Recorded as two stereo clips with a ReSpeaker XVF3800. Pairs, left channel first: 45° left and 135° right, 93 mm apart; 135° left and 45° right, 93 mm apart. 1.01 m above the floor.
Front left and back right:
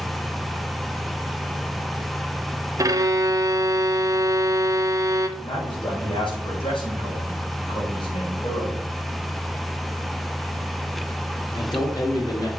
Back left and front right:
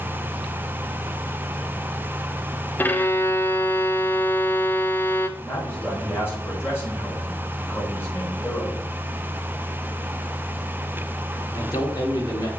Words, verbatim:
That was when he asked for a dressing code, according to his name earlier. I don't envy the neck.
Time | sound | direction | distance
2.8 | a violin | 165° right | 0.5 m
5.4 | a man speaking | 70° left | 4 m
11.6 | a man speaking | 85° left | 2.5 m